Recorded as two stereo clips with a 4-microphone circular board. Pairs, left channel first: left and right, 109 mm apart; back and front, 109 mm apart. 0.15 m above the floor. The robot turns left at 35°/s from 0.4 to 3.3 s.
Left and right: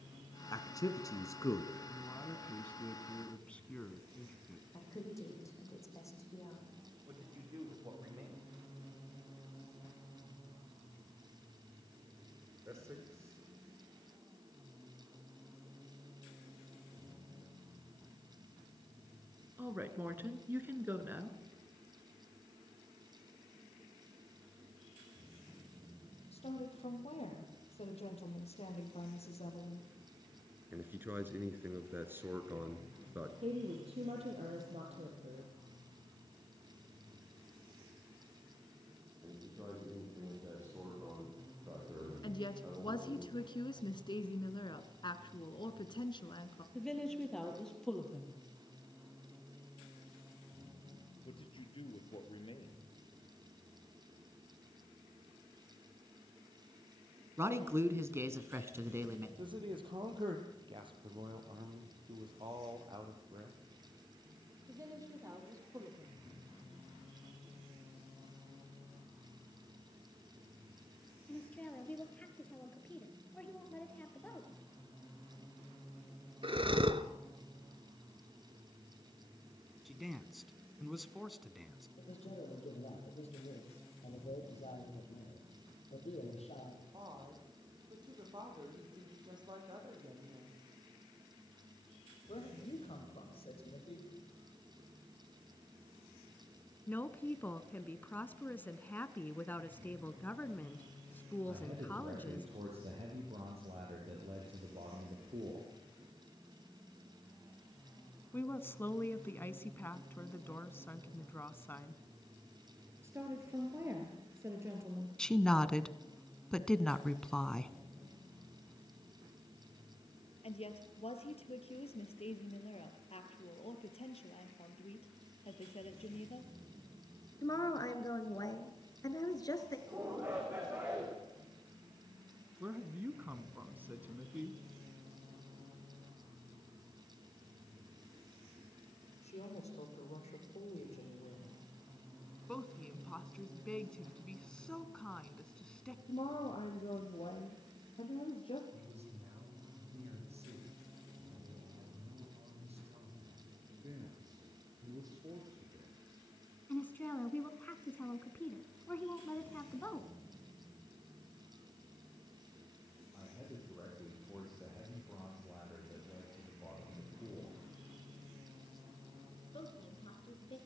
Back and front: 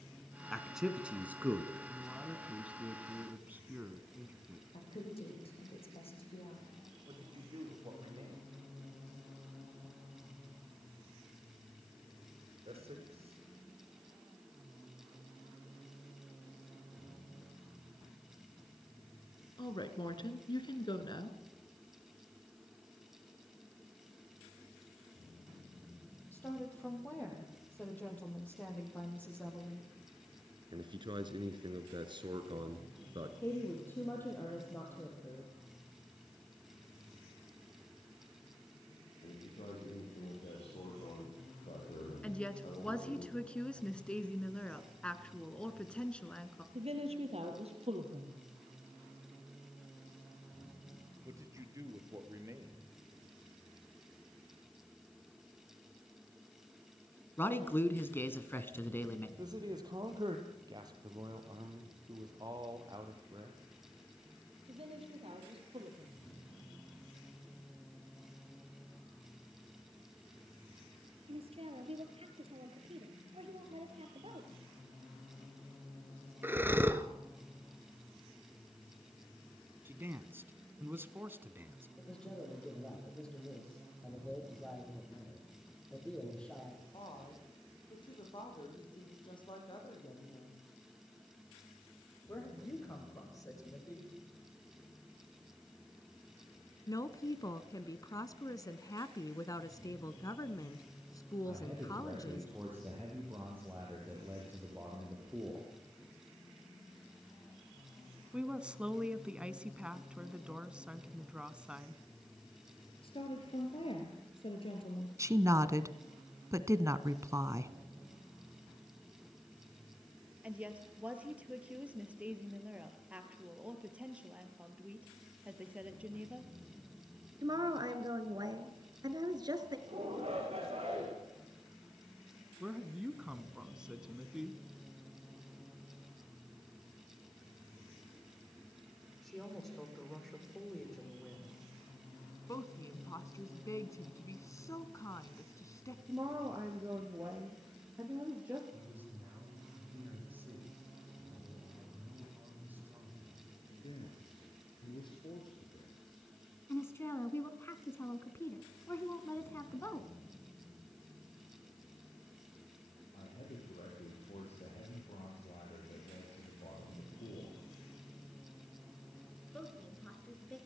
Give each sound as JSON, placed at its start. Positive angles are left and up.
{"t": 0.5, "sound": "a man speaking", "azimuth_deg": 90, "distance_m": 1.4}
{"t": 1.9, "sound": "a man speaking", "azimuth_deg": 85, "distance_m": 1.7}
{"t": 4.7, "sound": "a woman speaking", "azimuth_deg": 150, "distance_m": 8.5}
{"t": 7.1, "sound": "a man speaking", "azimuth_deg": -45, "distance_m": 8.0}
{"t": 12.7, "sound": "a man speaking", "azimuth_deg": -25, "distance_m": 9.0}
{"t": 19.6, "sound": "a woman speaking", "azimuth_deg": -155, "distance_m": 2.5}
{"t": 26.3, "sound": "a woman speaking", "azimuth_deg": 105, "distance_m": 5.5}
{"t": 30.7, "sound": "a man speaking", "azimuth_deg": -25, "distance_m": 2.0}
{"t": 33.4, "sound": "a woman speaking", "azimuth_deg": -110, "distance_m": 4.0}
{"t": 39.2, "sound": "a man speaking", "azimuth_deg": -160, "distance_m": 6.0}
{"t": 42.2, "sound": "a woman speaking", "azimuth_deg": 105, "distance_m": 2.0}
{"t": 46.8, "sound": "a woman speaking", "azimuth_deg": 5, "distance_m": 4.0}
{"t": 51.2, "sound": "a man speaking", "azimuth_deg": 60, "distance_m": 3.0}
{"t": 57.4, "sound": "a man speaking", "azimuth_deg": -130, "distance_m": 1.8}
{"t": 59.4, "sound": "a man speaking", "azimuth_deg": -50, "distance_m": 3.5}
{"t": 64.7, "sound": "a woman speaking", "azimuth_deg": -30, "distance_m": 6.5}
{"t": 71.3, "sound": "a woman speaking", "azimuth_deg": 15, "distance_m": 3.5}
{"t": 76.4, "sound": "breathing", "azimuth_deg": -65, "distance_m": 1.3}
{"t": 79.8, "sound": "a man speaking", "azimuth_deg": 0, "distance_m": 1.2}
{"t": 82.0, "sound": "a man speaking", "azimuth_deg": 100, "distance_m": 5.5}
{"t": 86.9, "sound": "a woman speaking", "azimuth_deg": -135, "distance_m": 7.5}
{"t": 92.3, "sound": "a woman speaking", "azimuth_deg": 120, "distance_m": 8.5}
{"t": 96.9, "sound": "a woman speaking", "azimuth_deg": 150, "distance_m": 1.2}
{"t": 101.5, "sound": "a man speaking", "azimuth_deg": -70, "distance_m": 5.5}
{"t": 108.3, "sound": "a woman speaking", "azimuth_deg": 65, "distance_m": 1.1}
{"t": 113.0, "sound": "a woman speaking", "azimuth_deg": -155, "distance_m": 3.0}
{"t": 115.2, "sound": "a woman speaking", "azimuth_deg": 15, "distance_m": 1.1}
{"t": 120.4, "sound": "a woman speaking", "azimuth_deg": 75, "distance_m": 3.0}
{"t": 127.4, "sound": "a woman speaking", "azimuth_deg": 40, "distance_m": 2.5}
{"t": 129.9, "sound": "a shout", "azimuth_deg": -35, "distance_m": 8.5}
{"t": 132.6, "sound": "a woman speaking", "azimuth_deg": -65, "distance_m": 1.1}
{"t": 139.2, "sound": "a woman speaking", "azimuth_deg": 95, "distance_m": 8.0}
{"t": 142.5, "sound": "a woman speaking", "azimuth_deg": 165, "distance_m": 1.5}
{"t": 146.1, "sound": "a woman speaking", "azimuth_deg": 70, "distance_m": 2.5}
{"t": 148.7, "sound": "a man speaking", "azimuth_deg": -75, "distance_m": 8.0}
{"t": 153.7, "sound": "a man speaking", "azimuth_deg": -145, "distance_m": 3.5}
{"t": 156.7, "sound": "a woman speaking", "azimuth_deg": 145, "distance_m": 1.2}
{"t": 163.1, "sound": "a man speaking", "azimuth_deg": 180, "distance_m": 6.0}
{"t": 169.5, "sound": "a woman speaking", "azimuth_deg": 105, "distance_m": 2.5}